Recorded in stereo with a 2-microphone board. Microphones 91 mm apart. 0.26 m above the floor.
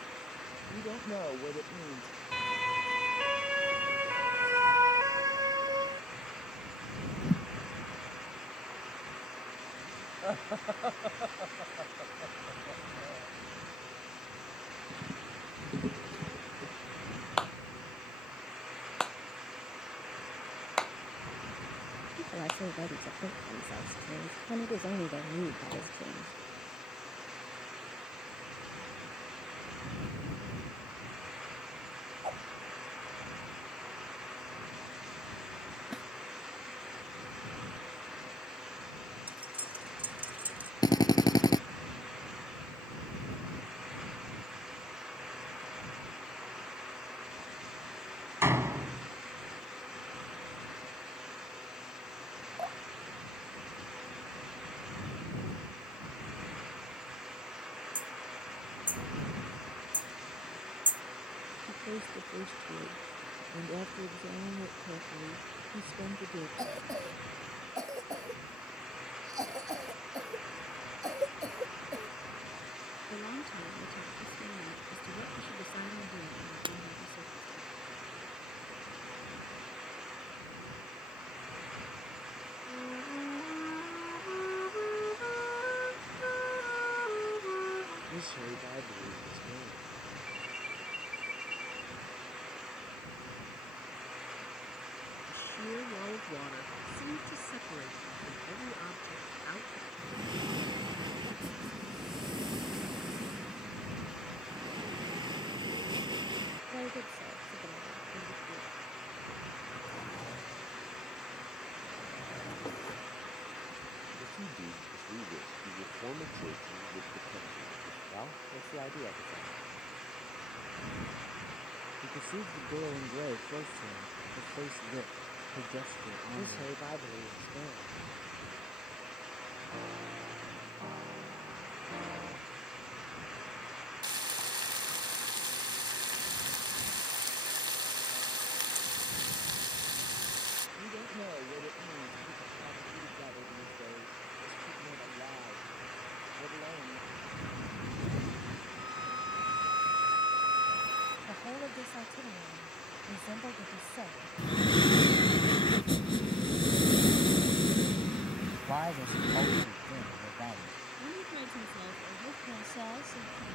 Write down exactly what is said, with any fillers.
We don't know what it means. People are so ready to think themselves changed when it is only their mood that is changed. Placed the first twig, and after examining it carefully, he spun the dip. For a long time, I talked to Stanley as to what we should decide on doing in the unhappy circumstance. This shape, I believe, is good. Sheer wall of water seemed to separate them from every object out of the Very good, sir, said the man, and withdrew. If you do as we wish, we will form a church with protection. Well, what's the idea, Cassandra? He perceives the girl in gray close to him, her face lit. Her gesture on this shape, I believe, is good. We don't know what it means to keep a family together these days. Just keeping it alive. Let alone. The whole of this itinerary resembled a descent. Why was he always thin revenge? When he finds himself a wolf princess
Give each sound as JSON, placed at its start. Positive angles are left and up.
{"t": 0.7, "sound": "a woman speaking", "side_deg": 40}
{"t": 2.3, "sound": "a siren", "side_deg": 0}
{"t": 7.2, "sound": "a thud", "side_deg": 25}
{"t": 10.2, "sound": "laughter", "side_deg": -15}
{"t": 14.9, "sound": "footsteps", "side_deg": -65}
{"t": 17.4, "sound": "a clap", "side_deg": 5}
{"t": 22.2, "sound": "a woman speaking", "side_deg": 20}
{"t": 25.7, "sound": "a door slam", "side_deg": 65}
{"t": 32.2, "sound": "a whoosh", "side_deg": -70}
{"t": 35.9, "sound": "a splash", "side_deg": -5}
{"t": 39.3, "sound": "cutlery clinking", "side_deg": -20}
{"t": 40.8, "sound": "a drill", "side_deg": 45}
{"t": 48.4, "sound": "a door slam", "side_deg": -30}
{"t": 52.6, "sound": "dripping", "side_deg": -45}
{"t": 58.0, "sound": "hammering", "side_deg": -20}
{"t": 61.6, "sound": "a woman speaking", "side_deg": -75}
{"t": 66.6, "sound": "a cough", "side_deg": -40}
{"t": 73.1, "sound": "a woman speaking", "side_deg": 65}
{"t": 76.7, "sound": "breaking glass", "side_deg": -65}
{"t": 82.7, "sound": "a flute", "side_deg": 20}
{"t": 88.1, "sound": "a man speaking", "side_deg": -65}
{"t": 90.3, "sound": "an alarm", "side_deg": -10}
{"t": 95.3, "sound": "a woman speaking", "side_deg": 25}
{"t": 100.0, "sound": "breathing", "side_deg": -60}
{"t": 106.7, "sound": "a woman speaking", "side_deg": -30}
{"t": 109.8, "sound": "a drawer", "side_deg": 40}
{"t": 114.2, "sound": "a man speaking", "side_deg": -35}
{"t": 118.1, "sound": "a man speaking", "side_deg": 30}
{"t": 122.0, "sound": "a man speaking", "side_deg": -65}
{"t": 126.4, "sound": "a man speaking", "side_deg": 15}
{"t": 129.7, "sound": "a piano", "side_deg": -45}
{"t": 134.0, "sound": "frying", "side_deg": -55}
{"t": 140.8, "sound": "a woman speaking", "side_deg": -75}
{"t": 148.8, "sound": "a violin", "side_deg": -55}
{"t": 151.3, "sound": "a woman speaking", "side_deg": 25}
{"t": 154.4, "sound": "breathing", "side_deg": 65}
{"t": 158.7, "sound": "a man speaking", "side_deg": -20}
{"t": 161.0, "sound": "a woman speaking", "side_deg": -65}
{"t": 162.5, "sound": "a woman speaking", "side_deg": 10}